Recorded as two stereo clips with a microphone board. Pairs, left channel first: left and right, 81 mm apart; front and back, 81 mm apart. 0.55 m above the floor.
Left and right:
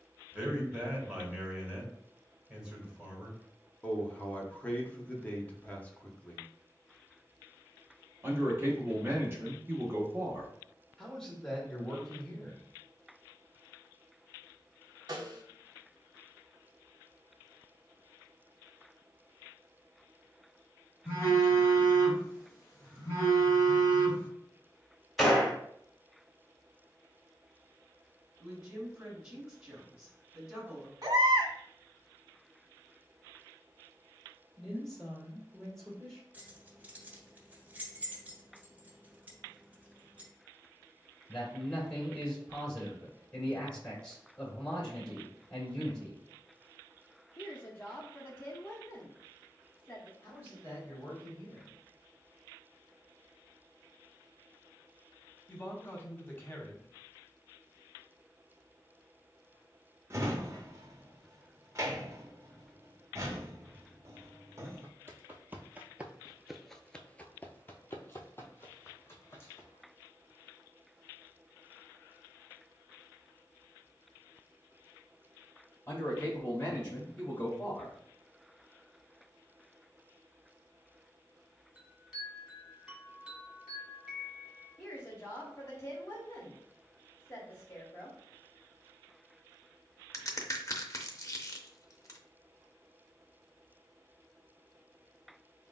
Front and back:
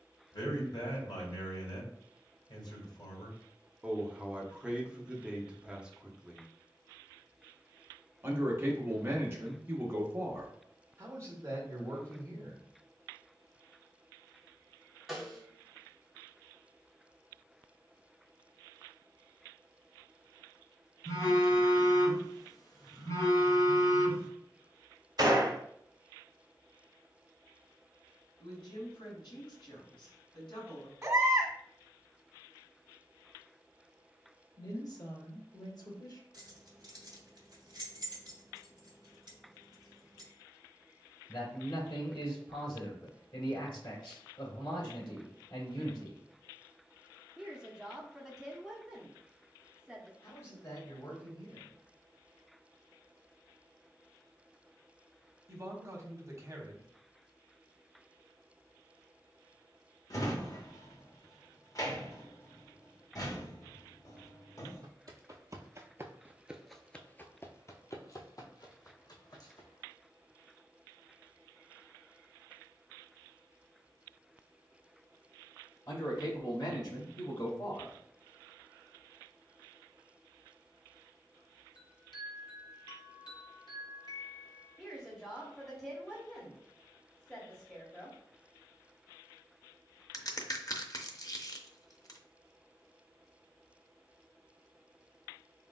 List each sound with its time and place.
0.3 s a man speaking: 5° right, 1.7 m
3.8 s a man speaking: 120° left, 0.8 m
8.2 s a man speaking: 135° right, 1.1 m
11.0 s a man speaking: 170° left, 1.0 m
15.1 s a snare drum: 95° right, 1.0 m
21.1 s a phone buzzing: 35° left, 2.5 m
25.2 s a gunshot: straight behind, 1.3 m
28.4 s a woman speaking: 5° right, 2 m
31.0 s a baby crying: 125° right, 1.4 m
34.6 s a woman speaking: 5° left, 2.0 m
36.3 s keys jangling: 155° right, 1.2 m
41.3 s a man speaking: 15° left, 2 m
47.4 s a woman speaking: 95° left, 0.7 m
50.2 s a man speaking: 40° left, 1.9 m
55.5 s a man speaking: 150° left, 1.0 m
60.1 s a drawer: 40° right, 0.8 m
64.8 s footsteps: 150° right, 1.1 m; by 69.8 s 35° left, 1.7 m
75.9 s a man speaking: 35° left, 1.6 m
81.8 s a chime: 10° right, 1.4 m
84.8 s a woman speaking: 75° left, 1.0 m
90.1 s a crack: 40° left, 0.6 m